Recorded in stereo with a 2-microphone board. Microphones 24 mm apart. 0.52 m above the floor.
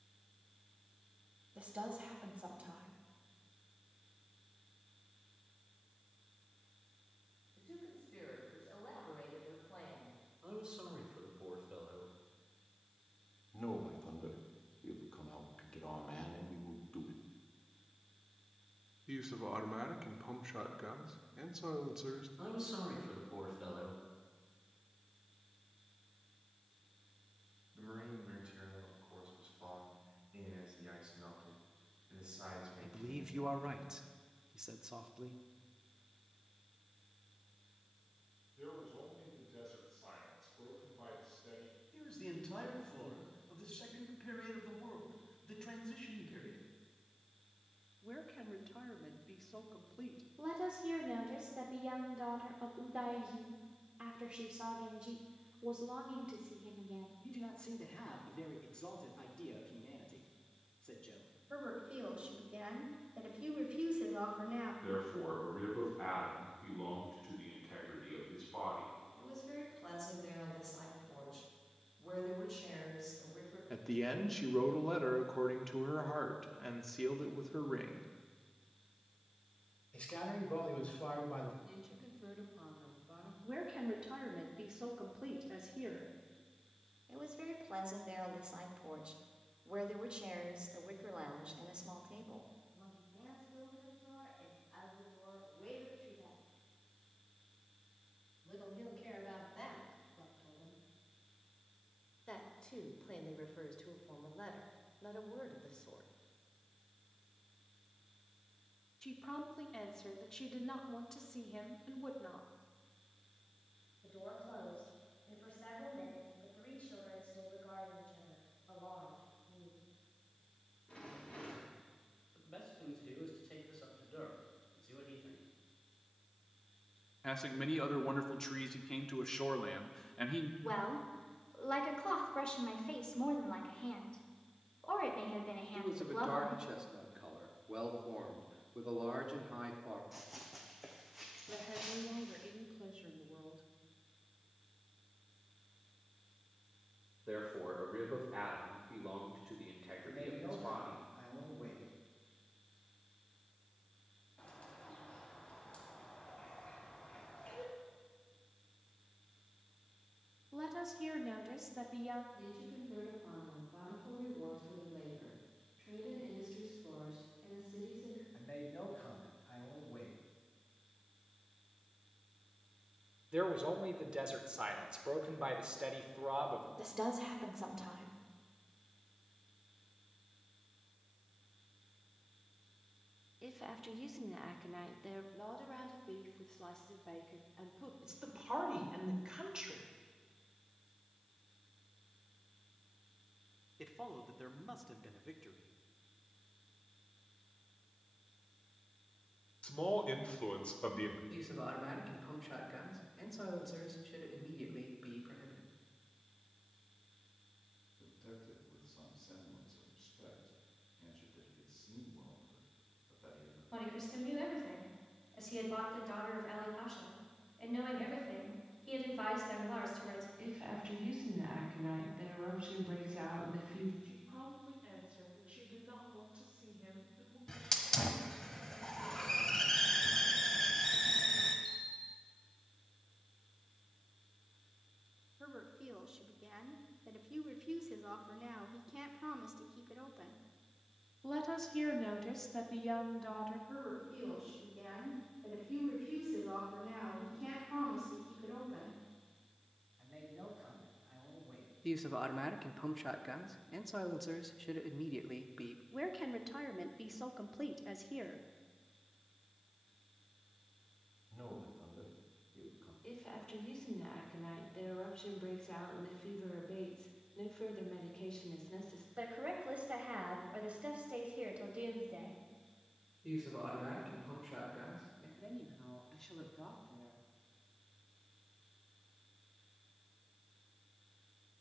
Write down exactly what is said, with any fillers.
This does happen sometime. The two conspirators elaborated their plan. I was sorry for the poor fellow. No, my thunder. He'll come out to get our man, and we will do it. The use of automatic and pump shot guns and silencers. I was sorry for the poor fellow. The marine material, of course, was thawing in as the ice melted, and the sides made... I believe you are right, he said softly. There was only the desert silence, broken by the steady... Here is the entire flora of the second period of the world, the transition period. Where can retirement be so complete? Let us here notice that the young daughter of Udaiji, after she saw Genji, was longing to see him again. You do not seem to have a very exalted idea of humanity, said Joe. Herbert feels, she began, that if you refuse his offer now... Therefore, a rib of Adam belonged to the integrity of his body. It was very pleasant there on the side porch, where there were chairs, a wicker... At the end, she wrote a letter according to her heart and sealed it with her ring. A scattering volley was fired by the... Nature conferred upon them. Bottom... Where can retirement be so complete as here? It was very pleasant there on the side porch, where there were chairs, a wicker lounge, and a small table. Monkey danced over the floor and Albacore wavered through them. Little he'll care about that, Buck told him. That, too, plainly refers to a former letter, not a word of the sort. She promptly answered that she did not want to see him and would not. The door closed, and for several minutes the three children stood regarding each other, alarmed, mute. The best thing to do is to take this up to Dirk and see what he thinks. Passing many other wonderful trees, he came to a shoreland, and he... Well, like a cloth brushing my face more than like a hand. Or it may have been a hand with a glove on it. It was of a dark chestnut color, well-formed, with a large and high forehead. But had no longer any pleasure in the world. Therefore, a rib of Adam belonged to the integrity of his body. I am only waiting. Let us here notice that the young... Nature conferred upon them bountiful rewards for their labor. Trade and industries flourished, and the cities and... I made no comment. I only waited. There was only the desert silence, broken by the steady throb of... This does happen sometime. If after using the aconite, they're gnawed around a beef with slices of bacon and put... It's the party and the country. It followed that there must have been a victory. Small influence of the use of automatic and pump shot guns and silencers should immediately be prohibited. The detective, with some semblance of respect, answered that he had seen Wellington, but that he had... Monte Cristo knew everything, as he had bought the daughter of Ali Pasha, and knowing everything, he had advised Danglars to write... If after using the aconite, the eruption breaks out in the future... She promptly answered that she did not want to see him. Herbert feels, she began, that if you refuse his offer now, he can't promise to keep it open. Let us here notice that the young daughter... Herbert feels, she began, that if you refuse his offer now, he can't promise to keep it open. I made no comment. I only waited. The use of automatic and pump shot guns and silencers should immediately be... Where can retirement be so complete as here? No, my thunder. If after using the aconite, the eruption breaks out and the fever abates, no further medication is necessary. The correct list I have, or the stuff stays here till doomsday. The use of automatic and pump shot guns. And anyhow, I shall have got there.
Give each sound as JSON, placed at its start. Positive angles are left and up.
{"t": 1.6, "sound": "a woman speaking", "side_deg": -70, "distance_m": 2.5}
{"t": 7.6, "sound": "a woman speaking", "side_deg": 70, "distance_m": 2.5}
{"t": 10.4, "sound": "a man speaking", "side_deg": -40, "distance_m": 2.5}
{"t": 13.5, "sound": "a man speaking", "side_deg": 45, "distance_m": 1.4}
{"t": 19.1, "sound": "a man speaking", "side_deg": -20, "distance_m": 1.0}
{"t": 22.4, "sound": "a man speaking", "side_deg": -20, "distance_m": 4.0}
{"t": 27.7, "sound": "a man speaking", "side_deg": -35, "distance_m": 5.5}
{"t": 32.8, "sound": "a man speaking", "side_deg": -25, "distance_m": 0.7}
{"t": 38.6, "sound": "a man speaking", "side_deg": 0, "distance_m": 3.0}
{"t": 41.9, "sound": "a man speaking", "side_deg": 35, "distance_m": 3.0}
{"t": 48.0, "sound": "a woman speaking", "side_deg": 10, "distance_m": 1.0}
{"t": 50.4, "sound": "a woman speaking", "side_deg": -50, "distance_m": 1.1}
{"t": 57.2, "sound": "a man speaking", "side_deg": 45, "distance_m": 1.6}
{"t": 61.5, "sound": "a woman speaking", "side_deg": -55, "distance_m": 2.5}
{"t": 64.8, "sound": "a man speaking", "side_deg": 15, "distance_m": 5.5}
{"t": 69.1, "sound": "a woman speaking", "side_deg": 10, "distance_m": 5.5}
{"t": 73.7, "sound": "a man speaking", "side_deg": 10, "distance_m": 0.9}
{"t": 79.9, "sound": "a man speaking", "side_deg": 60, "distance_m": 3.0}
{"t": 81.6, "sound": "a woman speaking", "side_deg": -20, "distance_m": 1.8}
{"t": 83.4, "sound": "a woman speaking", "side_deg": -35, "distance_m": 1.1}
{"t": 87.1, "sound": "a woman speaking", "side_deg": -45, "distance_m": 1.4}
{"t": 92.7, "sound": "a woman speaking", "side_deg": 15, "distance_m": 5.5}
{"t": 98.4, "sound": "a woman speaking", "side_deg": 30, "distance_m": 4.0}
{"t": 102.3, "sound": "a woman speaking", "side_deg": 40, "distance_m": 1.5}
{"t": 109.0, "sound": "a woman speaking", "side_deg": 25, "distance_m": 1.1}
{"t": 114.0, "sound": "a woman speaking", "side_deg": 60, "distance_m": 5.5}
{"t": 120.9, "sound": "a rattle", "side_deg": 50, "distance_m": 5.0}
{"t": 122.3, "sound": "a man speaking", "side_deg": 30, "distance_m": 3.0}
{"t": 127.2, "sound": "a man speaking", "side_deg": 20, "distance_m": 0.8}
{"t": 130.6, "sound": "a woman speaking", "side_deg": 40, "distance_m": 1.5}
{"t": 135.7, "sound": "a man speaking", "side_deg": -30, "distance_m": 1.4}
{"t": 140.1, "sound": "running footsteps", "side_deg": -10, "distance_m": 1.5}
{"t": 141.5, "sound": "a woman speaking", "side_deg": -35, "distance_m": 1.2}
{"t": 147.3, "sound": "a man speaking", "side_deg": -25, "distance_m": 1.5}
{"t": 150.0, "sound": "a man speaking", "side_deg": 25, "distance_m": 4.0}
{"t": 154.4, "sound": "a bird", "side_deg": 65, "distance_m": 2.5}
{"t": 160.5, "sound": "a woman speaking", "side_deg": -15, "distance_m": 1.2}
{"t": 162.3, "sound": "a woman speaking", "side_deg": -30, "distance_m": 4.5}
{"t": 168.3, "sound": "a man speaking", "side_deg": 70, "distance_m": 4.0}
{"t": 173.3, "sound": "a man speaking", "side_deg": -40, "distance_m": 1.1}
{"t": 176.8, "sound": "a woman speaking", "side_deg": -20, "distance_m": 1.3}
{"t": 183.4, "sound": "a woman speaking", "side_deg": -10, "distance_m": 0.8}
{"t": 185.3, "sound": "a woman speaking", "side_deg": 30, "distance_m": 0.8}
{"t": 188.0, "sound": "a woman speaking", "side_deg": -35, "distance_m": 1.8}
{"t": 193.8, "sound": "a man speaking", "side_deg": 0, "distance_m": 0.9}
{"t": 199.6, "sound": "a man speaking", "side_deg": 55, "distance_m": 1.2}
{"t": 201.3, "sound": "a man speaking", "side_deg": 10, "distance_m": 2.5}
{"t": 208.0, "sound": "a man speaking", "side_deg": 20, "distance_m": 4.0}
{"t": 213.7, "sound": "a woman speaking", "side_deg": 15, "distance_m": 4.5}
{"t": 220.4, "sound": "a woman speaking", "side_deg": -50, "distance_m": 4.0}
{"t": 224.0, "sound": "a woman speaking", "side_deg": -40, "distance_m": 4.0}
{"t": 227.5, "sound": "a hiss", "side_deg": 25, "distance_m": 1.2}
{"t": 231.7, "sound": "a bell", "side_deg": 50, "distance_m": 2.5}
{"t": 235.4, "sound": "a woman speaking", "side_deg": -20, "distance_m": 0.9}
{"t": 241.2, "sound": "a woman speaking", "side_deg": 15, "distance_m": 1.1}
{"t": 243.7, "sound": "a woman speaking", "side_deg": -10, "distance_m": 4.5}
{"t": 250.0, "sound": "a man speaking", "side_deg": -15, "distance_m": 5.0}
{"t": 251.8, "sound": "a man speaking", "side_deg": 5, "distance_m": 0.7}
{"t": 255.9, "sound": "a woman speaking", "side_deg": 0, "distance_m": 0.7}
{"t": 261.3, "sound": "a man speaking", "side_deg": -5, "distance_m": 3.0}
{"t": 263.0, "sound": "a woman speaking", "side_deg": 30, "distance_m": 2.0}
{"t": 269.2, "sound": "a woman speaking", "side_deg": -70, "distance_m": 2.0}
{"t": 273.2, "sound": "a man speaking", "side_deg": 0, "distance_m": 2.0}
{"t": 275.4, "sound": "a woman speaking", "side_deg": 20, "distance_m": 1.2}